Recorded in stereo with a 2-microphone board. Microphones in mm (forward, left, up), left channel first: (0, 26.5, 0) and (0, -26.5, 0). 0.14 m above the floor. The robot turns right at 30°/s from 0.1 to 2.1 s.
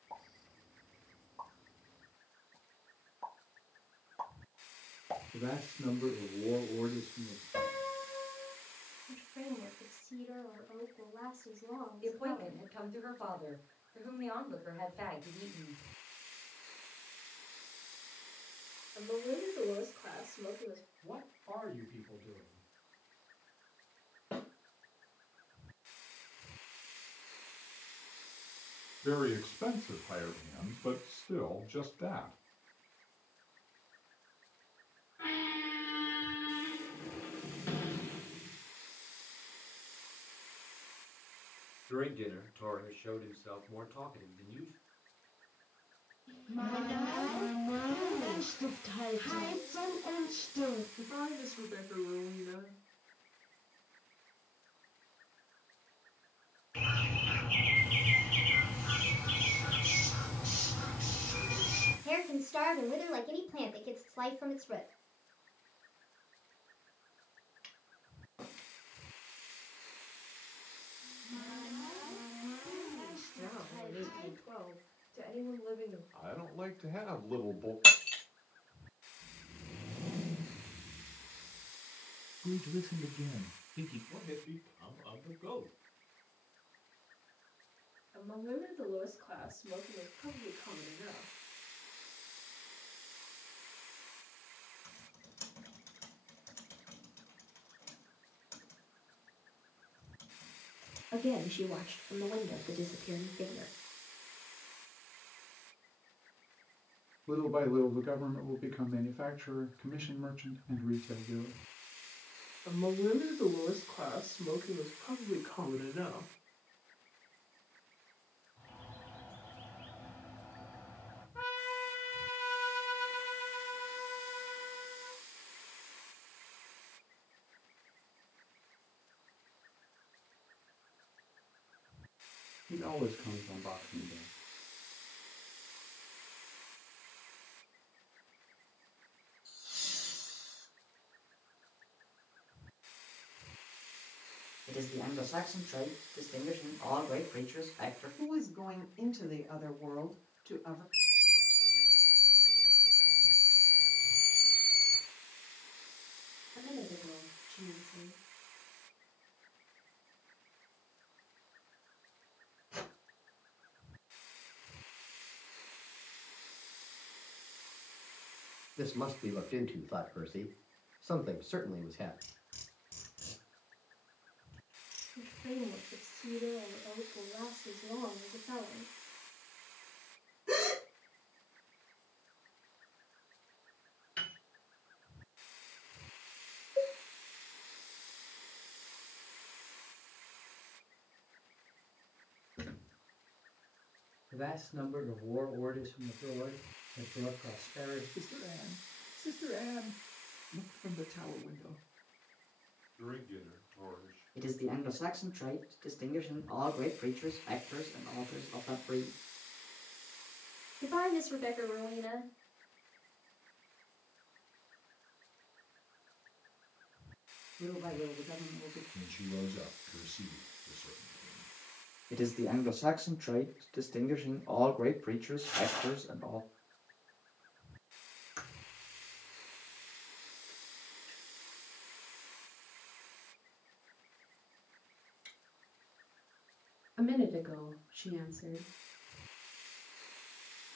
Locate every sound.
0.1 s a pop: 30° right (ahead or behind), 0.6 m; by 5.2 s 15° left (ahead or behind), 0.6 m
5.3 s a man speaking: centre (ahead or behind), 1.2 m
7.5 s a piano: 30° right (ahead or behind), 1.6 m
9.1 s a woman speaking: 25° left (ahead or behind), 1.9 m
12.0 s a woman speaking: 25° right (ahead or behind), 1.9 m
18.9 s a woman speaking: 25° right (ahead or behind), 1.6 m
21.0 s a man speaking: 20° right (ahead or behind), 1.9 m
24.3 s a snare drum: 20° left (ahead or behind), 1.4 m
29.0 s a man speaking: 20° left (ahead or behind), 1.0 m
35.2 s a squeak: 55° left (ahead or behind), 0.5 m
41.9 s a man speaking: 30° left (ahead or behind), 1.3 m
46.3 s a cupboard door: 20° left (ahead or behind), 1.1 m
51.0 s a woman speaking: 35° right (ahead or behind), 1.3 m
56.7 s a bird: 20° left (ahead or behind), 1.6 m
62.0 s a woman speaking: 15° right (ahead or behind), 1.1 m
67.6 s tapping: 15° right (ahead or behind), 1.3 m
71.0 s a cupboard door: 10° right (ahead or behind), 2 m
73.4 s a woman speaking: 30° left (ahead or behind), 1.2 m
76.1 s a man speaking: 15° right (ahead or behind), 1.0 m
77.8 s breaking glass: 20° left (ahead or behind), 0.9 m
79.2 s a whoosh: 35° right (ahead or behind), 0.7 m
82.4 s a man speaking: 15° right (ahead or behind), 1.7 m
84.1 s a man speaking: 30° right (ahead or behind), 1.9 m
88.1 s a woman speaking: 30° right (ahead or behind), 1.4 m
94.8 s typing on a keyboard: 55° left (ahead or behind), 1.1 m
101.1 s a woman speaking: 15° left (ahead or behind), 1.7 m
107.3 s a man speaking: 20° right (ahead or behind), 1.1 m
112.7 s a woman speaking: 20° left (ahead or behind), 1.3 m
118.6 s a bird: 25° left (ahead or behind), 1.7 m
121.3 s a trumpet: 25° left (ahead or behind), 1.3 m
132.7 s a man speaking: 20° right (ahead or behind), 1.2 m
139.4 s laughter: 10° right (ahead or behind), 1.8 m
144.7 s a man speaking: 25° left (ahead or behind), 1.4 m
148.2 s a woman speaking: 15° left (ahead or behind), 1.3 m
150.9 s a scream: 25° right (ahead or behind), 2 m
156.6 s a woman speaking: 5° left (ahead or behind), 2 m
162.7 s a whoosh: 20° right (ahead or behind), 0.9 m
168.8 s a man speaking: 15° right (ahead or behind), 1.1 m
172.2 s cutlery clinking: 40° left (ahead or behind), 1.1 m
175.2 s a woman speaking: 15° left (ahead or behind), 1.9 m
180.5 s a gasp: 20° right (ahead or behind), 1.0 m
184.2 s a piano: 25° left (ahead or behind), 0.7 m
186.8 s a cowbell: 45° left (ahead or behind), 1.0 m
192.6 s a thud: 35° right (ahead or behind), 0.9 m
194.3 s a man speaking: 10° right (ahead or behind), 1.0 m
198.2 s a man speaking: 5° right (ahead or behind), 1.4 m
203.0 s a man speaking: 20° left (ahead or behind), 1.8 m
204.3 s a man speaking: 20° right (ahead or behind), 1.3 m
210.8 s a woman speaking: 30° left (ahead or behind), 1.2 m
217.6 s a man speaking: 35° left (ahead or behind), 1.5 m
218.9 s a man speaking: 10° left (ahead or behind), 1.1 m
222.1 s a man speaking: 5° right (ahead or behind), 1.5 m
225.4 s crumpling: centre (ahead or behind), 1.9 m
228.4 s a crack: 10° right (ahead or behind), 0.9 m
235.2 s chewing: 25° right (ahead or behind), 1.4 m
237.0 s a woman speaking: 30° right (ahead or behind), 1.2 m